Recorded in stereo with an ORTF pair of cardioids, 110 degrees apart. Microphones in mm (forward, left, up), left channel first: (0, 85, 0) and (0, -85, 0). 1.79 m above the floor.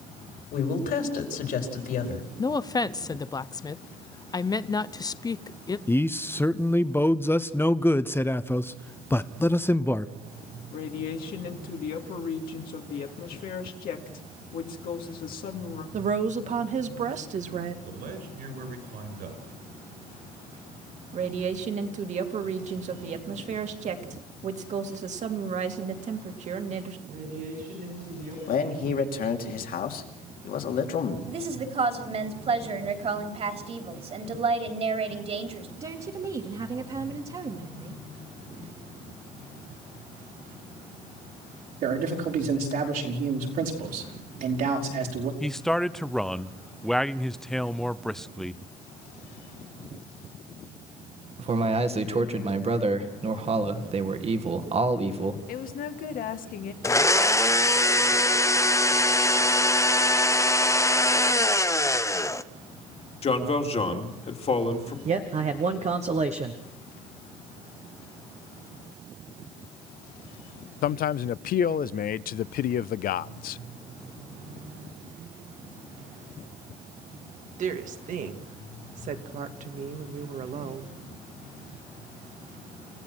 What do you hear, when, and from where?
0.5 s a woman speaking: 65° left, 4.5 m
2.4 s a woman speaking: 25° left, 0.8 m
5.9 s a man speaking: 15° left, 0.7 m
10.7 s a woman speaking: 70° left, 2.5 m
15.9 s a woman speaking: 50° right, 1.9 m
17.9 s a man speaking: 70° right, 8 m
21.1 s a woman speaking: 50° right, 3 m
27.1 s a woman speaking: 65° right, 6 m
28.5 s a man speaking: 65° left, 3 m
31.3 s a woman speaking: 40° right, 3.5 m
35.8 s a woman speaking: 35° right, 2.5 m
41.8 s a man speaking: 65° right, 5 m
45.4 s a man speaking: straight ahead, 0.9 m
51.4 s a man speaking: 40° right, 2 m
55.5 s a woman speaking: 65° left, 2 m
56.8 s a blender: 20° left, 0.6 m
63.2 s a man speaking: 40° left, 3 m
65.0 s a man speaking: 45° right, 1.4 m
70.8 s a man speaking: 65° left, 0.5 m
77.6 s a woman speaking: 55° right, 2 m